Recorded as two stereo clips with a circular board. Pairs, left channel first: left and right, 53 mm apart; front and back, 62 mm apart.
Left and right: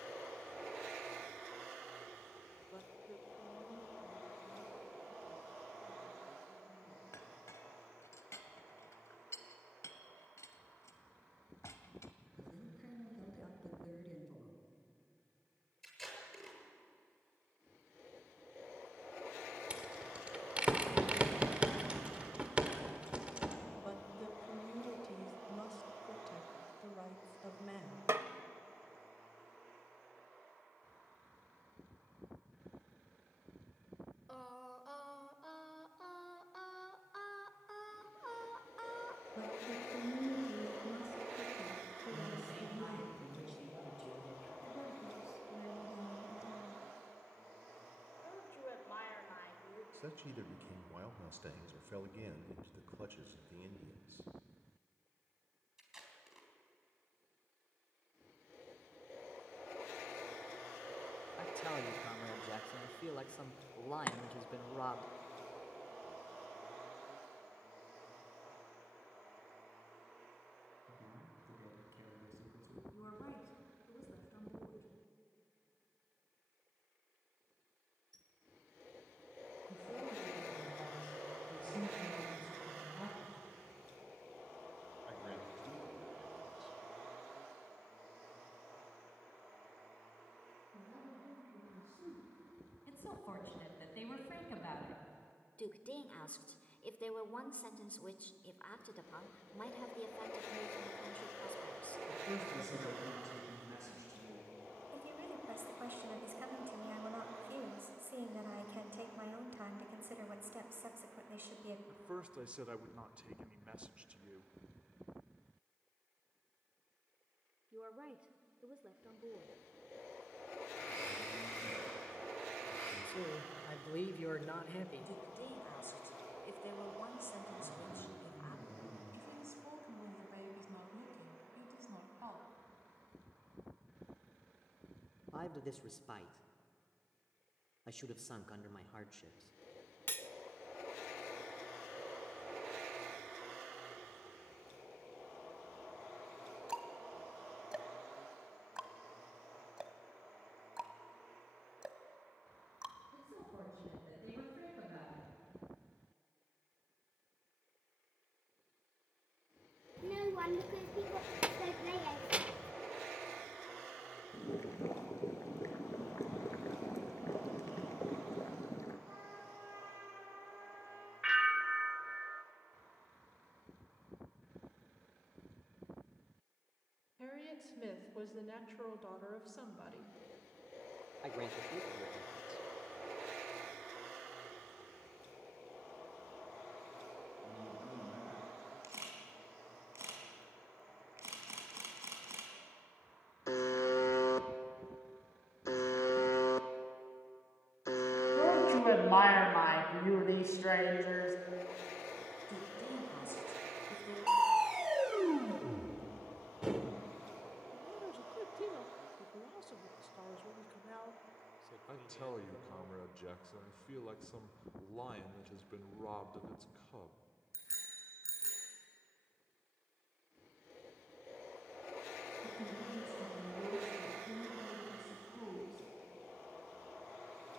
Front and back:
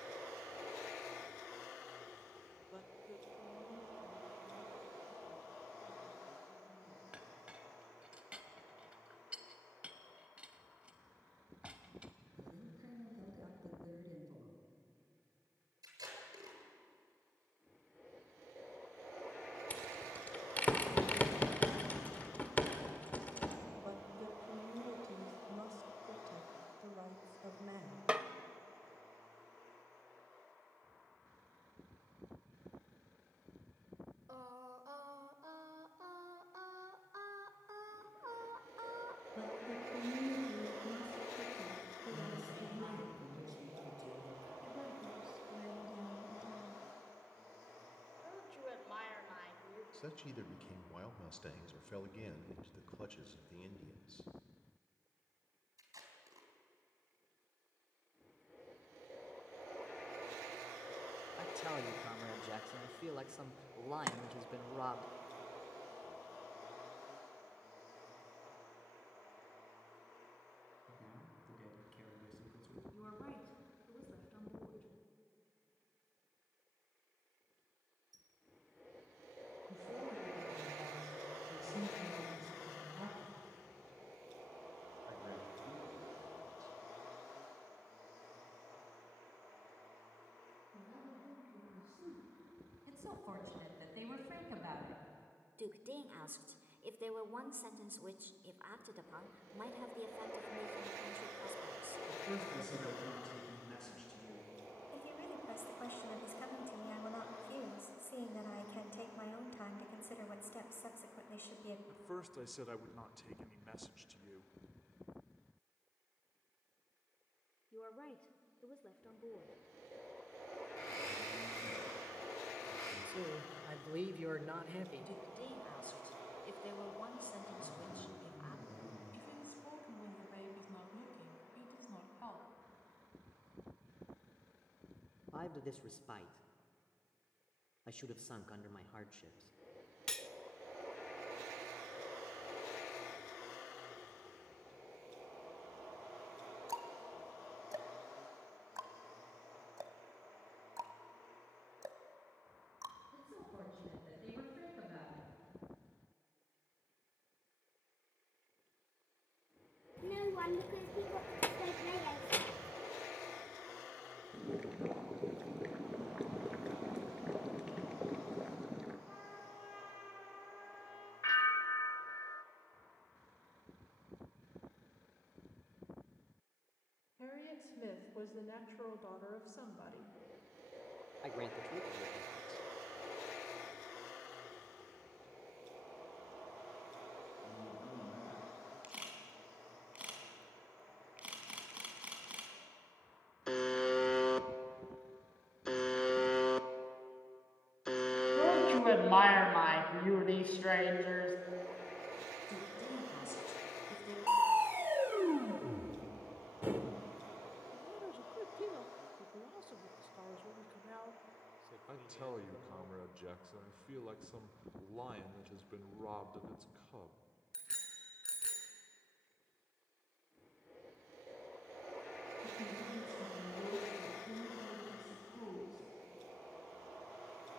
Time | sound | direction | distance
2.7 | a woman speaking | 85° left | 1.1 m
7.1 | a clink | 110° left | 1.4 m
12.4 | a woman speaking | straight behind | 4.5 m
15.8 | tape being pulled | 175° left | 7.5 m
19.7 | a rattle | 40° right | 1.6 m
23.8 | a woman speaking | 175° left | 1.6 m
28.1 | a snare drum | 110° right | 1.0 m
34.3 | singing | 175° left | 1.0 m
39.4 | a woman speaking | 65° left | 6 m
42.1 | a man speaking | 165° right | 7.5 m
44.6 | a woman speaking | 105° left | 3 m
48.2 | a woman speaking | 90° left | 1.9 m
49.9 | a man speaking | 75° right | 1.1 m
55.8 | tape being pulled | 170° right | 3.5 m
61.4 | a man speaking | 115° left | 0.8 m
64.1 | chopping | 145° left | 0.6 m
70.9 | a man speaking | 85° right | 3.5 m
72.9 | a woman speaking | 65° left | 4 m
78.1 | a squeak | 170° left | 1.7 m
79.7 | a woman speaking | 150° right | 9.5 m
85.1 | a man speaking | 175° right | 3 m
90.7 | a man speaking | 110° right | 8.5 m
92.9 | a woman speaking | 140° left | 4 m
95.6 | a woman speaking | 140° left | 1.3 m
102.1 | a man speaking | 85° right | 5.5 m
104.9 | a woman speaking | 50° right | 2 m
111.9 | a man speaking | 95° right | 0.8 m
117.7 | a woman speaking | 50° right | 0.8 m
120.7 | a blender | 30° left | 8 m
123.0 | a man speaking | 125° left | 1.0 m
125.0 | a woman speaking | 60° left | 1.7 m
127.6 | a man speaking | 30° left | 8 m
129.1 | a woman speaking | 60° right | 2.5 m
135.3 | a man speaking | 30° left | 0.8 m
140.1 | cutlery clinking | 75° left | 0.7 m
146.7 | ticking | 160° right | 1.3 m
153.1 | a woman speaking | 110° right | 5 m
160.0 | a child speaking | 40° right | 0.5 m
164.3 | boiling | 100° left | 1.5 m
169.1 | a trumpet | 105° right | 5.5 m
171.2 | a bell | 15° right | 0.6 m
177.2 | a woman speaking | 5° left | 1.4 m
181.2 | a man speaking | 60° right | 0.7 m
187.4 | a man speaking | 30° right | 4.5 m
188.8 | a camera shutter | 115° right | 3 m
193.5 | a buzzer | 80° left | 0.9 m
198.4 | a woman speaking | 65° left | 2.5 m
202.5 | a woman speaking | 45° left | 4 m
204.3 | crushing | 155° right | 0.9 m
207.7 | a man speaking | 160° right | 0.8 m
211.9 | a man speaking | 135° left | 0.8 m
217.5 | a bicycle bell | 80° right | 3.5 m
222.4 | a woman speaking | straight ahead | 3.5 m